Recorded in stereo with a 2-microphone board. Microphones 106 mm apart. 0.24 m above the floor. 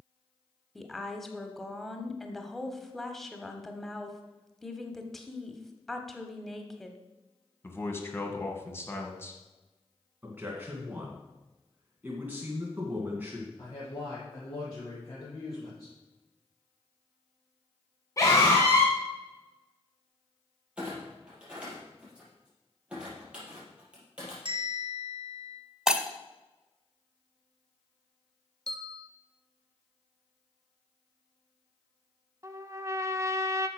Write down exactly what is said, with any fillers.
The eyes were gone and the whole flesh around the mouth, leaving the teeth utterly naked. The voice trailed off in silence. Objection one. It would seem that the woman should... I had life and luxury and amusements.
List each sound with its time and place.
0.8 s a woman speaking: 5° left (ahead or behind), 1.1 m
7.6 s a man speaking: 25° left (ahead or behind), 1.6 m
10.2 s a man speaking: 15° right (ahead or behind), 2.5 m
13.6 s a man speaking: 50° left (ahead or behind), 5 m
18.2 s a scream: 30° left (ahead or behind), 1.9 m
20.8 s a clunk: 10° right (ahead or behind), 4.5 m
24.4 s a bell: 50° right (ahead or behind), 3 m
25.9 s breaking glass: 5° right (ahead or behind), 0.9 m
28.7 s a bell: 40° right (ahead or behind), 0.6 m
32.4 s a trumpet: 30° right (ahead or behind), 0.6 m